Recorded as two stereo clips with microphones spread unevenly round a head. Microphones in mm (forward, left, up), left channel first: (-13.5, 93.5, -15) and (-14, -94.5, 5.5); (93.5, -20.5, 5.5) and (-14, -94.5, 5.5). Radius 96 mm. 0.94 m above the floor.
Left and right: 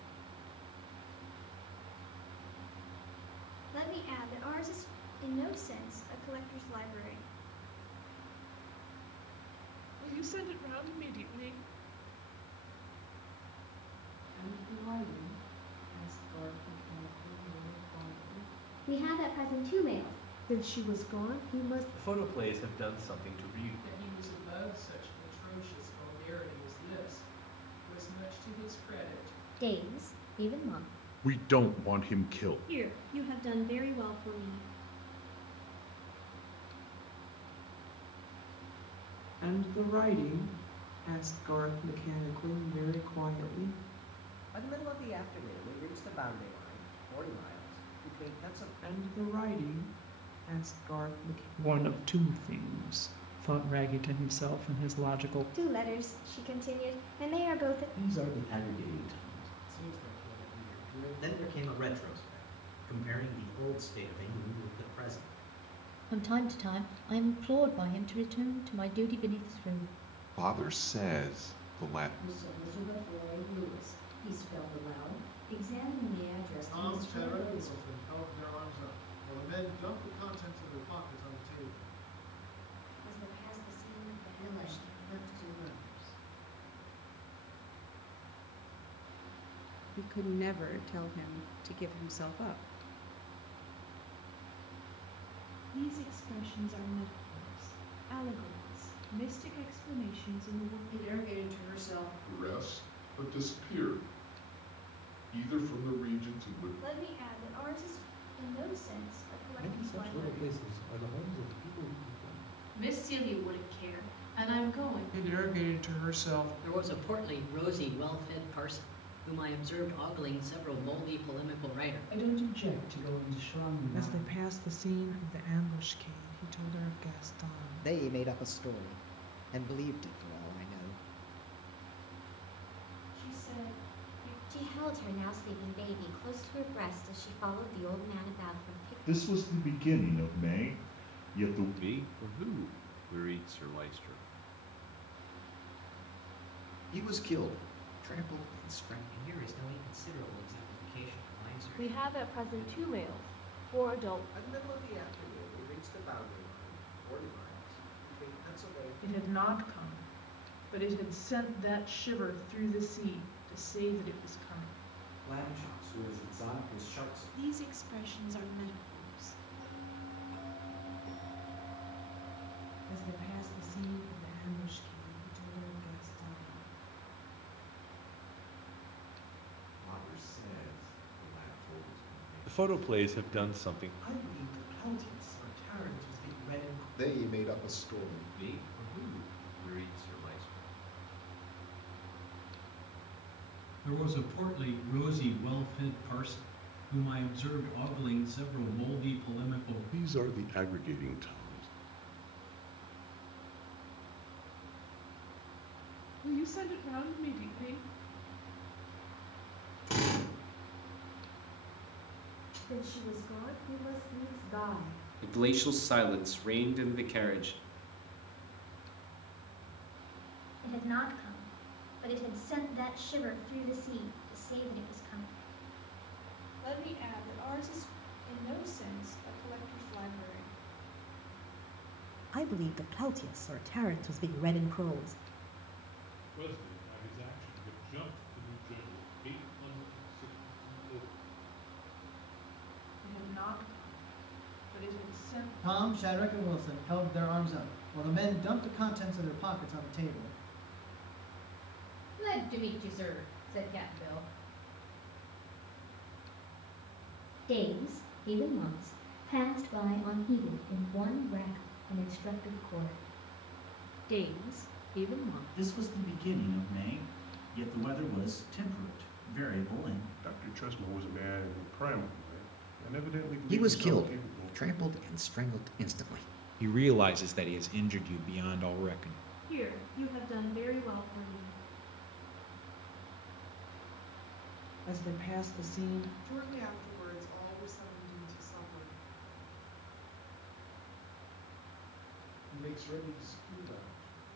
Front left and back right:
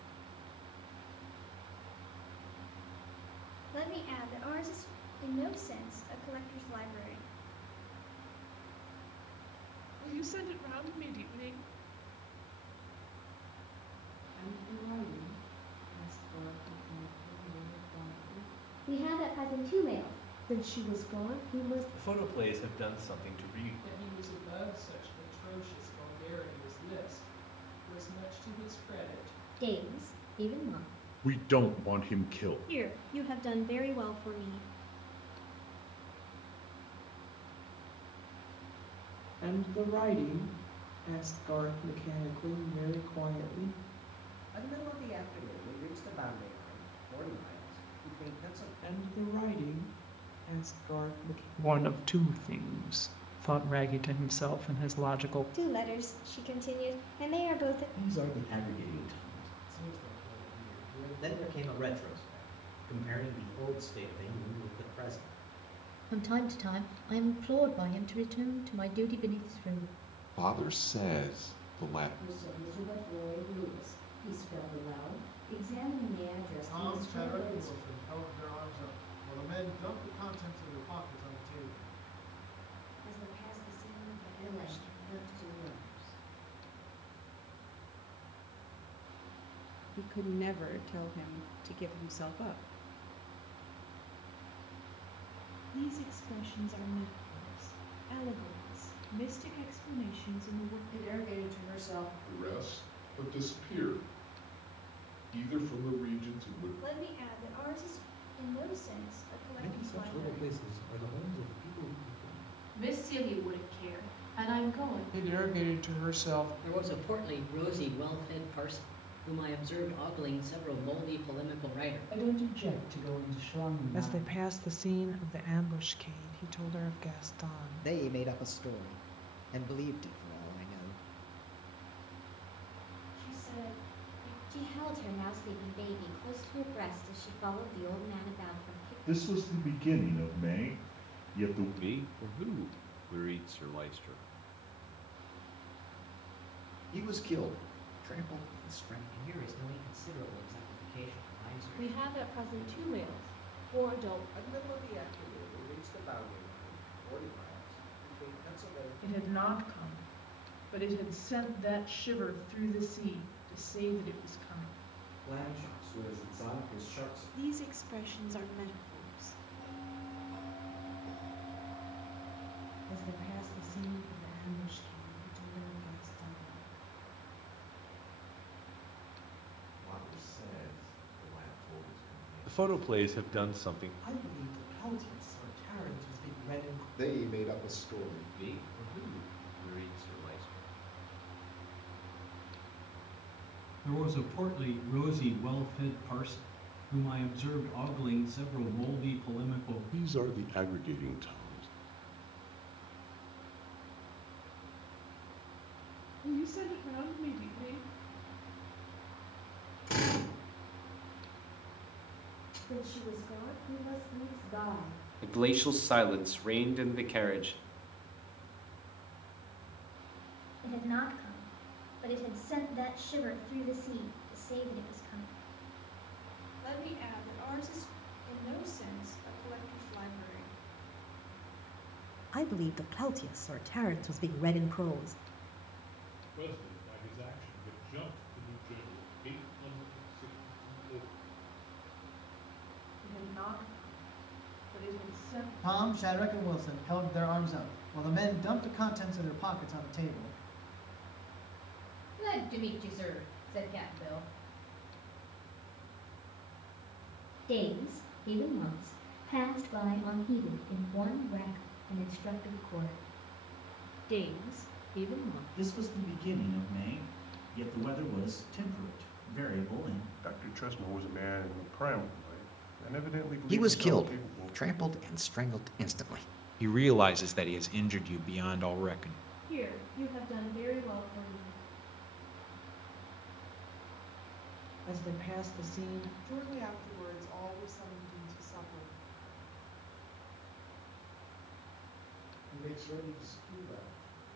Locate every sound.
3.7 s a woman speaking: 65° left, 2 m
10.0 s a woman speaking: 140° right, 0.8 m
14.3 s a woman speaking: 95° left, 6.5 m
18.9 s a woman speaking: 120° left, 1.3 m
20.5 s a woman speaking: 125° left, 0.9 m
21.9 s a man speaking: 15° left, 1.7 m
23.8 s a woman speaking: 105° left, 4 m
29.6 s a woman speaking: 160° left, 1.2 m
31.2 s a man speaking: 55° left, 0.5 m
32.7 s a woman speaking: 35° right, 0.9 m
39.4 s a woman speaking: 100° left, 2.5 m
44.5 s a man speaking: 150° left, 1.3 m
48.8 s a woman speaking: 5° left, 1.3 m
51.6 s a woman speaking: 45° right, 0.7 m
55.5 s a woman speaking: 5° right, 1.5 m
58.0 s a man speaking: 15° left, 1.5 m
59.7 s a man speaking: 110° left, 6 m
61.2 s a man speaking: 105° left, 2.5 m
66.1 s a woman speaking: 150° right, 0.8 m
70.4 s a man speaking: 10° left, 0.8 m
72.2 s a woman speaking: 120° left, 6 m
76.7 s a man speaking: 115° left, 6 m
83.0 s a woman speaking: 95° left, 4 m
84.4 s a woman speaking: 90° left, 5 m
90.0 s a woman speaking: 60° left, 0.6 m
95.7 s a woman speaking: straight ahead, 1.2 m
100.9 s a woman speaking: 110° left, 6 m
102.2 s a man speaking: 80° left, 4.5 m
106.8 s a woman speaking: 5° right, 2 m
109.6 s a man speaking: 35° left, 2.0 m
112.7 s a woman speaking: 120° left, 3.5 m
115.1 s a woman speaking: 95° right, 1.4 m
116.6 s a man speaking: 75° left, 2.5 m
122.1 s a woman speaking: 110° left, 5 m
123.9 s a woman speaking: 60° right, 0.6 m
127.8 s a man speaking: 50° left, 0.7 m
133.1 s a woman speaking: 110° left, 6.5 m
134.5 s a woman speaking: 85° left, 2 m
139.1 s a man speaking: 120° left, 1.0 m
141.8 s a man speaking: 115° right, 0.6 m
146.9 s a man speaking: 120° left, 1.4 m
149.1 s a man speaking: 130° left, 2.5 m
151.8 s a woman speaking: 165° left, 0.9 m
154.3 s a man speaking: 75° left, 3.5 m
159.0 s a woman speaking: 55° left, 1.5 m
165.2 s a man speaking: 95° left, 3 m
167.3 s a woman speaking: 70° right, 1.2 m
169.6 s a bell: 110° left, 4 m
172.9 s a woman speaking: 85° left, 3.5 m
179.8 s a man speaking: 105° left, 5.5 m
182.5 s a man speaking: 130° right, 0.6 m
184.0 s a woman speaking: 80° left, 5 m
187.0 s a man speaking: 85° left, 1.8 m
188.3 s a man speaking: 100° left, 6.5 m
193.8 s a man speaking: 115° left, 5.5 m
199.9 s a man speaking: 120° right, 0.7 m
206.2 s a woman speaking: 105° left, 1.6 m
209.9 s a drill: 35° left, 2.5 m
212.7 s a woman speaking: 85° left, 1.7 m
215.2 s a man speaking: 70° right, 1.0 m
220.6 s a woman speaking: 65° left, 3 m
226.6 s a woman speaking: 35° left, 2.5 m
232.3 s a woman speaking: 15° right, 0.6 m
236.4 s a man speaking: 45° left, 1.9 m
243.0 s a woman speaking: 135° left, 2 m
245.6 s a man speaking: 25° right, 1.7 m
252.2 s a woman speaking: 65° left, 1.8 m
257.5 s a woman speaking: 55° left, 1.6 m
264.1 s a woman speaking: 60° left, 0.9 m
265.6 s a man speaking: 105° left, 5.5 m
270.2 s a man speaking: 35° right, 1.5 m
273.5 s a man speaking: 55° right, 0.8 m
276.6 s a man speaking: 50° right, 0.5 m
279.5 s a woman speaking: 95° left, 1.5 m
284.9 s a woman speaking: 125° left, 1.7 m
286.2 s a woman speaking: 110° left, 4.5 m
292.5 s a man speaking: 90° left, 4.5 m